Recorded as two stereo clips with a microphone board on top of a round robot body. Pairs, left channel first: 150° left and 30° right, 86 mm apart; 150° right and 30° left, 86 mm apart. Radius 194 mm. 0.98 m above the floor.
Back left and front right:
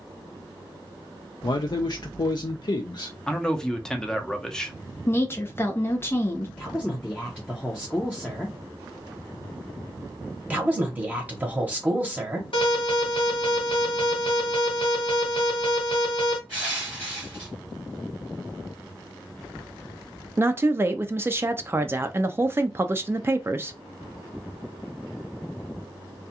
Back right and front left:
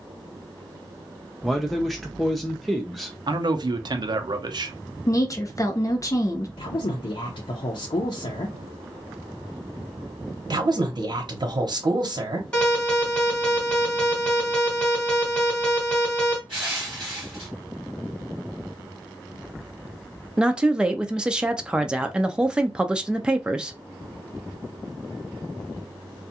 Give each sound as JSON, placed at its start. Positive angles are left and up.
{"t": 1.4, "sound": "a man speaking", "azimuth_deg": 120, "distance_m": 0.5}
{"t": 3.3, "sound": "a man speaking", "azimuth_deg": 65, "distance_m": 0.6}
{"t": 5.1, "sound": "a woman speaking", "azimuth_deg": -165, "distance_m": 0.8}
{"t": 6.6, "sound": "a woman speaking", "azimuth_deg": -130, "distance_m": 0.7}
{"t": 10.5, "sound": "a woman speaking", "azimuth_deg": 35, "distance_m": 1.0}
{"t": 12.5, "sound": "an alarm", "azimuth_deg": 135, "distance_m": 1.4}
{"t": 16.5, "sound": "crushing", "azimuth_deg": 35, "distance_m": 0.8}
{"t": 20.4, "sound": "a woman speaking", "azimuth_deg": -35, "distance_m": 0.6}